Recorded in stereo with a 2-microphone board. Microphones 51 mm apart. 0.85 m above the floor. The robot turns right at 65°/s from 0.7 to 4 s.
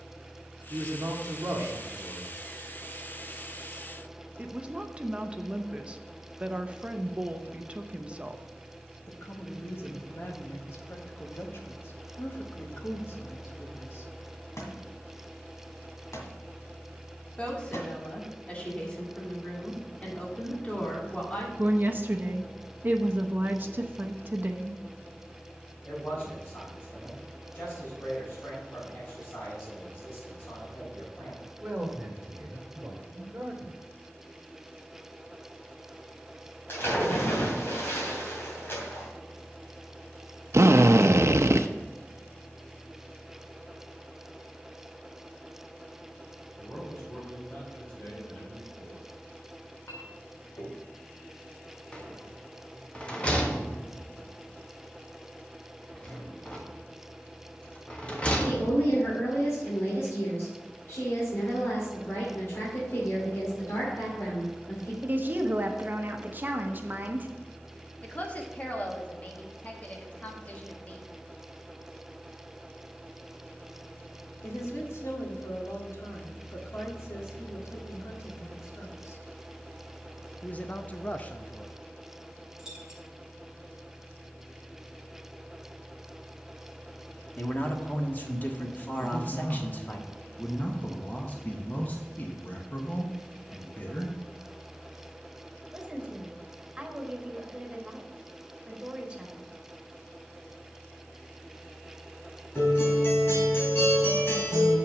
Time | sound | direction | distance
0.7 | a man speaking | 125° right | 1.8 m
4.4 | a woman speaking | 20° right (ahead or behind) | 0.6 m
9.1 | a woman speaking | 50° left (ahead or behind) | 1.3 m
14.6 | a thud | 70° left (ahead or behind) | 2 m
17.4 | a woman speaking | 20° left (ahead or behind) | 2.5 m
21.6 | a woman speaking | 40° right (ahead or behind) | 0.7 m
25.9 | a man speaking | 35° left (ahead or behind) | 4.5 m
31.6 | a man speaking | 10° right (ahead or behind) | 3 m
36.7 | a splash | 50° left (ahead or behind) | 3 m
40.5 | a drill | 65° right (ahead or behind) | 0.5 m
46.6 | a man speaking | 50° left (ahead or behind) | 4 m
49.9 | a clink | 60° left (ahead or behind) | 2.5 m
51.9 | a rattle | 25° left (ahead or behind) | 1.5 m
58.3 | a woman speaking | 55° left (ahead or behind) | 2.5 m
65.0 | a woman speaking | 40° right (ahead or behind) | 1.0 m
68.0 | a woman speaking | 30° left (ahead or behind) | 1.5 m
74.4 | a woman speaking | 60° left (ahead or behind) | 1.6 m
80.4 | a man speaking | 30° left (ahead or behind) | 0.6 m
82.6 | keys jangling | 15° right (ahead or behind) | 1.6 m
87.4 | a man speaking | 35° left (ahead or behind) | 1.4 m
89.0 | a man speaking | 35° left (ahead or behind) | 1.1 m
95.7 | a woman speaking | 15° right (ahead or behind) | 1.4 m
102.5 | a guitar | 45° left (ahead or behind) | 4 m